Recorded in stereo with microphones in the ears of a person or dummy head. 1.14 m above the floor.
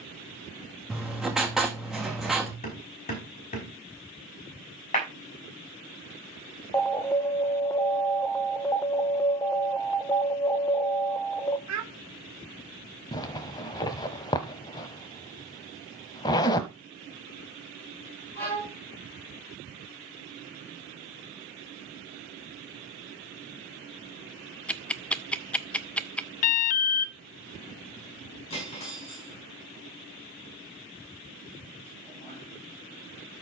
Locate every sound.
0.9 s writing: centre (ahead or behind), 2 m
2.6 s hammering: 30° left (ahead or behind), 3.5 m
4.9 s a clap: 30° left (ahead or behind), 5 m
6.7 s an alarm: 10° left (ahead or behind), 0.9 m
11.7 s a child speaking: 85° right, 2.0 m
13.1 s a zipper: 20° left (ahead or behind), 1.1 m
18.4 s a violin: 10° left (ahead or behind), 7.5 m
24.7 s ticking: 10° left (ahead or behind), 0.5 m
26.4 s an alarm: 40° left (ahead or behind), 0.6 m
28.5 s cutlery clinking: 25° left (ahead or behind), 5.5 m